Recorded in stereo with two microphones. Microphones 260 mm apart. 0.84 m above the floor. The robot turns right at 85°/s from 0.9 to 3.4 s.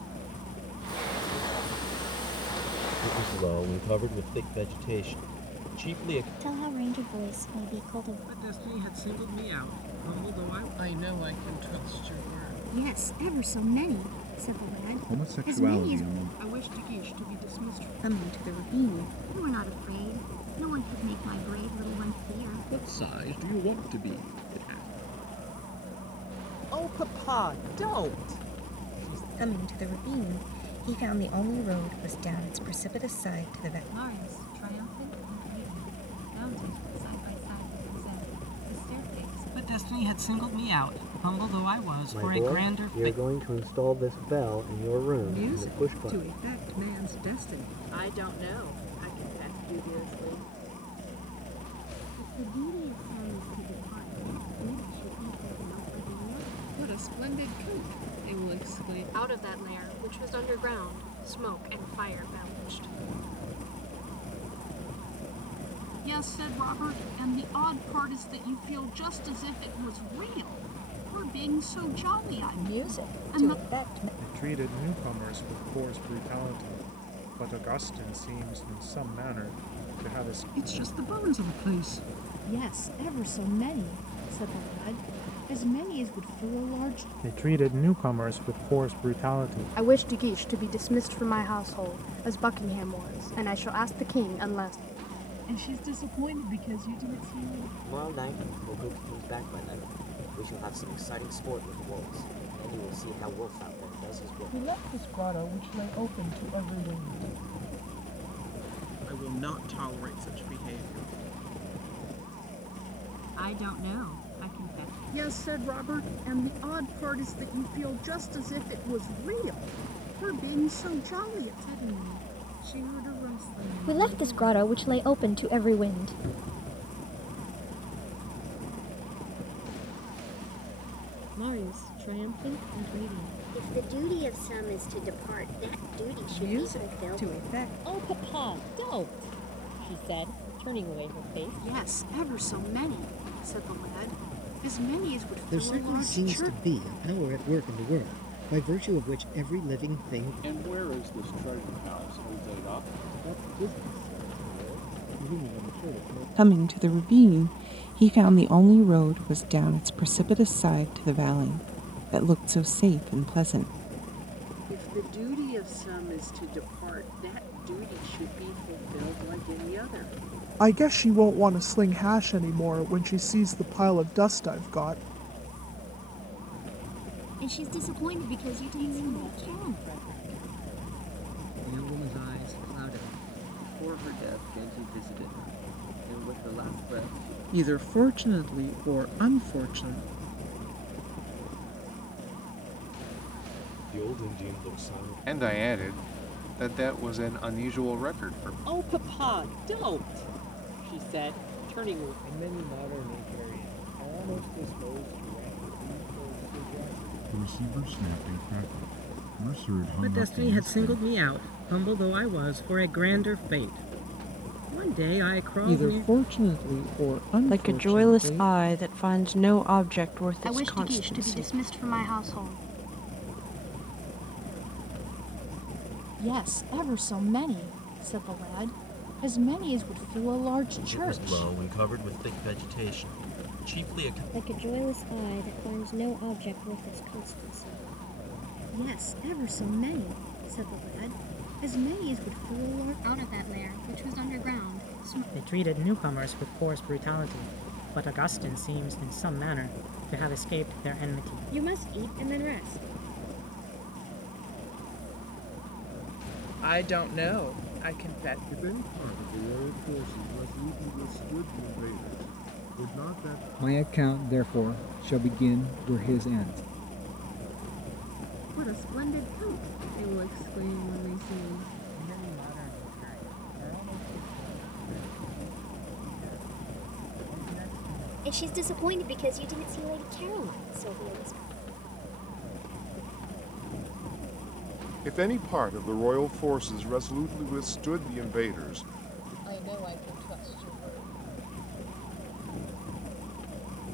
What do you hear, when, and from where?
3.0 s a man speaking: 120° left; by 6.3 s 150° left
6.4 s a woman speaking: 25° right (ahead or behind)
8.3 s a man speaking: 85° right
10.8 s a woman speaking: 55° right (ahead or behind)
12.7 s a woman speaking: 85° right
15.1 s a man speaking: 45° right (ahead or behind)
16.4 s a woman speaking: 70° right (ahead or behind)
18.0 s a woman speaking: 40° left (ahead or behind)
19.3 s a woman speaking: 55° right (ahead or behind)
22.7 s a man speaking: 65° left (ahead or behind)
26.7 s a woman speaking: 10° left (ahead or behind)
29.4 s a woman speaking: 40° left (ahead or behind)
33.9 s a woman speaking: 80° right
39.5 s a man speaking: 80° right
42.1 s a man speaking: 10° right (ahead or behind)
45.2 s a woman speaking: 70° right (ahead or behind)
47.9 s a woman speaking: 70° left (ahead or behind)
52.2 s a woman speaking: 65° left (ahead or behind)
56.8 s a woman speaking: 90° right
59.1 s a woman speaking: 75° right (ahead or behind)
66.0 s a woman speaking: 65° right (ahead or behind)
72.5 s a woman speaking: 15° left (ahead or behind)
74.2 s a man speaking: 40° right (ahead or behind)
80.6 s a man speaking: 80° right
82.5 s a woman speaking: 30° left (ahead or behind)
87.2 s a man speaking: 10° right (ahead or behind)
89.8 s a woman speaking: 10° left (ahead or behind)
95.5 s a woman speaking: 30° right (ahead or behind)
97.9 s a man speaking: 15° left (ahead or behind)
104.5 s a woman speaking: 20° left (ahead or behind)
109.1 s a woman speaking: centre (ahead or behind)
113.4 s a woman speaking: 70° right (ahead or behind)
115.1 s a woman speaking: 10° right (ahead or behind)
121.6 s a woman speaking: 70° right (ahead or behind)
123.9 s a woman speaking: 15° left (ahead or behind)
126.2 s a cupboard door: 50° left (ahead or behind)
131.4 s a woman speaking: 25° right (ahead or behind)
133.5 s a woman speaking: 40° left (ahead or behind)
136.3 s a woman speaking: 40° left (ahead or behind)
137.8 s a woman speaking: 20° left (ahead or behind)
141.6 s a woman speaking: 75° left (ahead or behind)
145.5 s a man speaking: 50° right (ahead or behind)
150.4 s a man speaking: 25° left (ahead or behind)
153.2 s a man speaking: 25° right (ahead or behind)
156.4 s a woman speaking: 20° right (ahead or behind)
164.7 s a woman speaking: 45° right (ahead or behind)
170.6 s a woman speaking: 10° right (ahead or behind)
177.4 s a woman speaking: 20° left (ahead or behind)
178.8 s a woman speaking: 25° left (ahead or behind)
181.7 s a man speaking: 70° right (ahead or behind)
183.6 s a man speaking: 65° right (ahead or behind)
187.5 s a woman speaking: 50° right (ahead or behind)
193.9 s a man speaking: 25° left (ahead or behind)
195.3 s a man speaking: centre (ahead or behind)
198.7 s a woman speaking: 25° right (ahead or behind)
202.2 s a man speaking: 25° right (ahead or behind)
207.3 s a man speaking: 55° right (ahead or behind)
210.0 s a man speaking: 55° right (ahead or behind)
215.7 s a woman speaking: 20° left (ahead or behind)
217.5 s a woman speaking: 5° left (ahead or behind)
220.4 s a woman speaking: 5° right (ahead or behind)
226.2 s a woman speaking: 20° right (ahead or behind)
230.9 s a man speaking: 75° left (ahead or behind)
234.3 s a woman speaking: 25° left (ahead or behind)
238.7 s a woman speaking: 45° right (ahead or behind)
243.0 s a woman speaking: 40° right (ahead or behind)
245.3 s a man speaking: 45° left (ahead or behind)
251.5 s a woman speaking: 40° right (ahead or behind)
256.6 s a woman speaking: 40° left (ahead or behind)
258.5 s a man speaking: 80° left
263.6 s a man speaking: 40° left (ahead or behind)
268.6 s a woman speaking: 75° left (ahead or behind)
271.9 s a man speaking: 45° right (ahead or behind)
278.2 s a woman speaking: 30° right (ahead or behind)
285.1 s a man speaking: 5° right (ahead or behind)
289.4 s a woman speaking: 15° left (ahead or behind)